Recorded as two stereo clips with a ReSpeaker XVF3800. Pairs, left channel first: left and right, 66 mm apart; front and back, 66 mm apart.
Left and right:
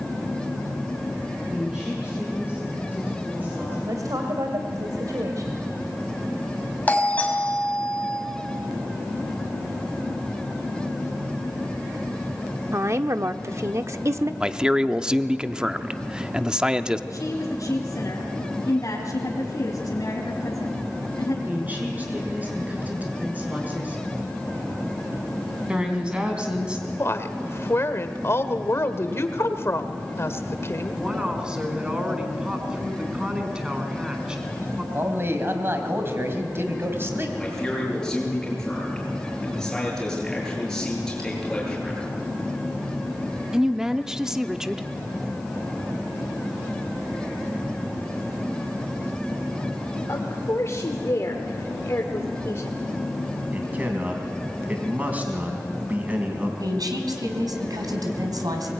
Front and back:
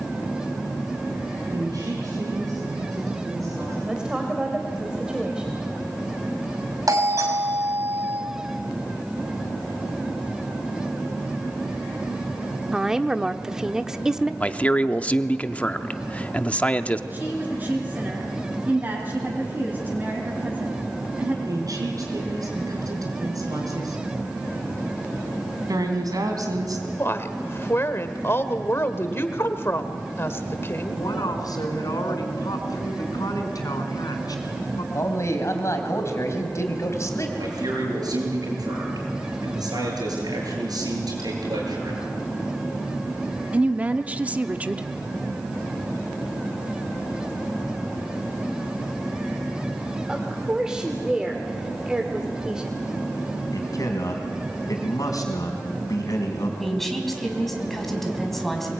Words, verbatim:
Let's talk about the present situation. I'm, remarked the Phoenix, is... My theory will soon be confirmed, and the scientist... She was a chief sinner, in that she had refused to marry her cousin, and had been cheap stickers and cut into thin slices. During his absence... Why, where in all the world did you come from? Asked the king. One officer had already popped through the conning tower hatch. Only, unlike Ulcher, you didn't go to sleep. My theory will soon be confirmed, and the scientist actually seemed to take pleasure in her. And you managed to see Richard? Of course she's there. Eric was impatient. It cannot, it must not be any of being sheep's kidneys and cut into thin slices.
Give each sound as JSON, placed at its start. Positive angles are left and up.
{"t": 1.5, "sound": "a woman speaking", "azimuth_deg": -170, "distance_m": 6.5}
{"t": 3.9, "sound": "a woman speaking", "azimuth_deg": -105, "distance_m": 2.0}
{"t": 6.9, "sound": "a doorbell", "azimuth_deg": 155, "distance_m": 4.0}
{"t": 12.7, "sound": "a woman speaking", "azimuth_deg": -100, "distance_m": 0.9}
{"t": 14.4, "sound": "a man speaking", "azimuth_deg": -30, "distance_m": 0.7}
{"t": 17.1, "sound": "a woman speaking", "azimuth_deg": 125, "distance_m": 3.5}
{"t": 21.4, "sound": "a woman speaking", "azimuth_deg": -155, "distance_m": 5.5}
{"t": 25.7, "sound": "a woman speaking", "azimuth_deg": -165, "distance_m": 4.0}
{"t": 27.0, "sound": "a woman speaking", "azimuth_deg": 45, "distance_m": 1.4}
{"t": 30.9, "sound": "a woman speaking", "azimuth_deg": -15, "distance_m": 4.5}
{"t": 34.9, "sound": "a man speaking", "azimuth_deg": -40, "distance_m": 3.5}
{"t": 37.4, "sound": "a man speaking", "azimuth_deg": 170, "distance_m": 8.5}
{"t": 43.5, "sound": "a woman speaking", "azimuth_deg": -160, "distance_m": 0.7}
{"t": 50.1, "sound": "a woman speaking", "azimuth_deg": 105, "distance_m": 1.8}
{"t": 53.5, "sound": "a man speaking", "azimuth_deg": -25, "distance_m": 4.0}
{"t": 56.6, "sound": "a woman speaking", "azimuth_deg": -85, "distance_m": 3.5}